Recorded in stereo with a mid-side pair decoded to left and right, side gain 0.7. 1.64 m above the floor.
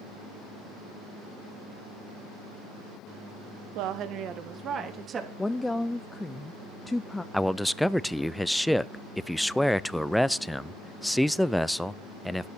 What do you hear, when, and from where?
3.8 s a woman speaking: 65° right, 1.4 m; by 5.3 s 35° right, 3.5 m
5.4 s a woman speaking: 10° left, 0.7 m
7.3 s a man speaking: straight ahead, 0.5 m